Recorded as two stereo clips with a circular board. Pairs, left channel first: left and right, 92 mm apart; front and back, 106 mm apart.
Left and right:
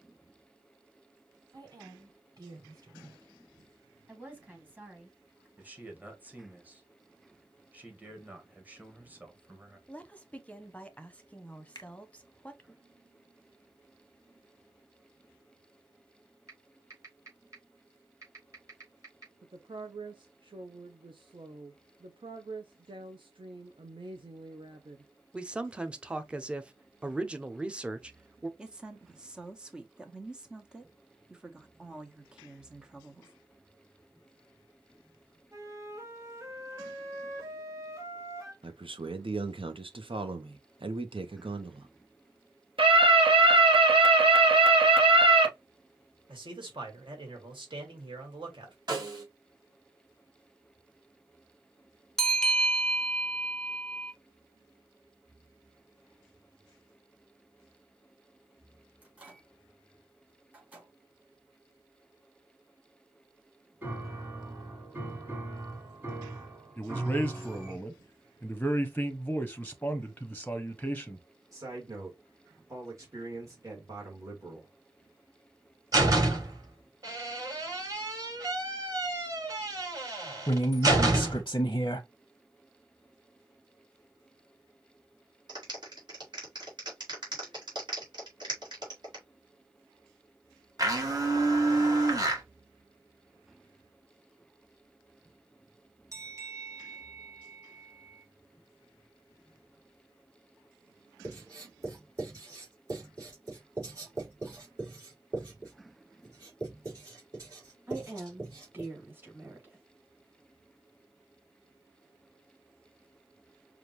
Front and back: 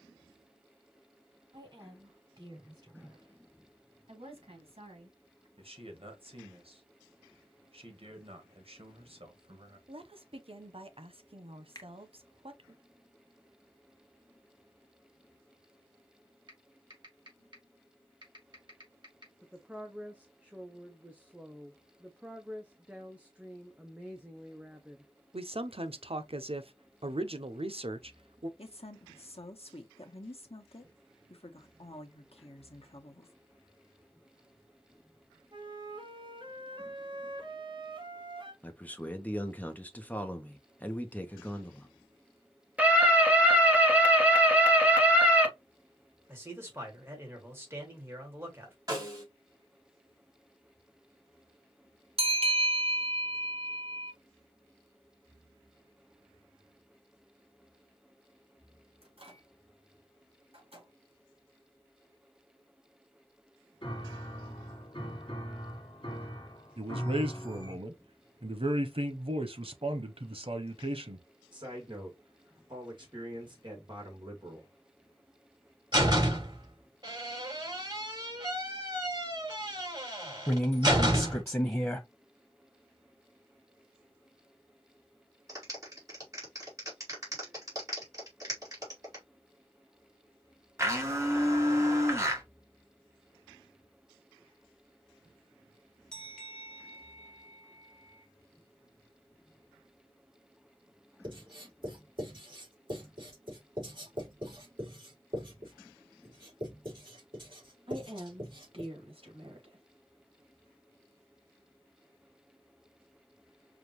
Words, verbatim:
I am, dear Mister Holt. I was kind of sorry. If she had not seen this, she dared not have shown herself from her eyes. Let us begin by asking ourselves what... But the progress shoreward was slow. The progress downstream amazingly rapid. We sometimes talk as if original research were... It scented so sweet that when you smelt it, you forgot all your cares and troubles. I persuade the young countess to follow me, and we take a gondola. I see the spider at intervals standing here on the lookout. It was raised for a moment, and a very faint voice responded to the salutation. Side note, all experience at bottom liberal. Bringing manuscripts in here. I am, dear Mister Meredith.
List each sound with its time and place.
1.5 s a woman speaking: 135° right, 3.5 m
4.1 s a woman speaking: 160° right, 2.5 m
5.6 s a man speaking: 160° right, 1.5 m
9.9 s a woman speaking: 165° left, 0.8 m
11.8 s a finger snap: 50° left, 0.9 m
16.5 s typing on a keyboard: 140° right, 2.5 m
19.4 s a woman speaking: 105° right, 0.7 m
25.3 s a man speaking: 165° right, 0.6 m
28.6 s a woman speaking: 10° right, 1.0 m
35.5 s a flute: 145° right, 1.3 m
38.6 s a man speaking: 75° right, 0.9 m
42.8 s a scream: 105° right, 1.3 m
46.3 s a man speaking: 115° right, 1.9 m
48.9 s a snare drum: 130° right, 3 m
52.2 s a bell: 175° left, 0.6 m
59.0 s a microwave: 160° right, 2.5 m
63.8 s a piano: 25° right, 2 m
66.8 s a man speaking: 160° left, 0.7 m
71.5 s a man speaking: 140° right, 2 m
75.9 s a door slam: 140° right, 3.5 m
80.5 s a man speaking: 60° left, 0.8 m
85.5 s a clap: 125° right, 2 m
90.8 s a blender: 125° right, 1.3 m
96.1 s a bell: 75° right, 1.0 m
101.2 s writing: 140° right, 3.5 m
107.9 s a woman speaking: 155° right, 2 m